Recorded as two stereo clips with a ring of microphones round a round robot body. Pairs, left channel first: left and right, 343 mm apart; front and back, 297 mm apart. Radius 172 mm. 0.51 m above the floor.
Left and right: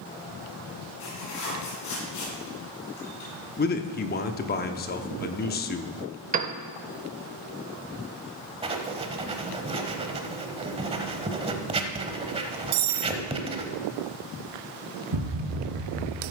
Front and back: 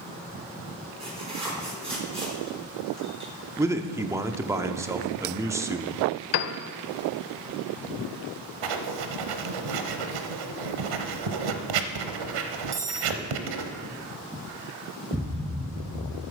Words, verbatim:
With it, he wanted to buy himself a new suit.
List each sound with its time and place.
1.0 s tearing paper: 110° left, 6 m
3.6 s a man speaking: 110° left, 0.7 m
6.3 s a piano: 20° right, 0.7 m
8.6 s writing: 165° right, 1.0 m
12.7 s cutlery clinking: 110° right, 1.0 m
15.1 s a thud: 105° right, 1.5 m